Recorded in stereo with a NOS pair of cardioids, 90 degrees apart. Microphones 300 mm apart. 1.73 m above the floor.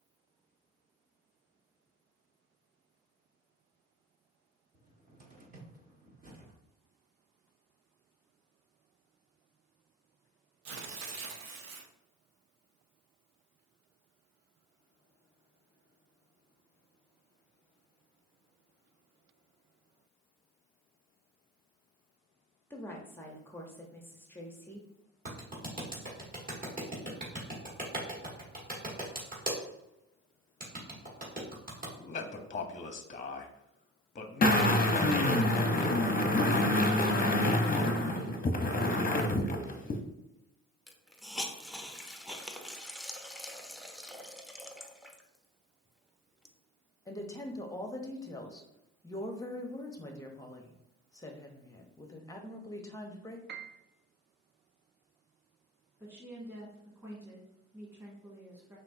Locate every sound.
4.7 s a cupboard door: 30° right, 1.4 m
10.7 s tearing paper: 65° right, 0.8 m
22.7 s a woman speaking: 10° left, 0.7 m
25.2 s a clap: 30° right, 2.0 m
32.0 s a man speaking: 25° left, 0.7 m
34.4 s a drill: 30° left, 0.7 m
40.9 s a hiss: straight ahead, 0.7 m
47.1 s a woman speaking: 10° left, 0.8 m
53.5 s a piano: 40° right, 0.7 m
56.0 s a woman speaking: 10° right, 1.7 m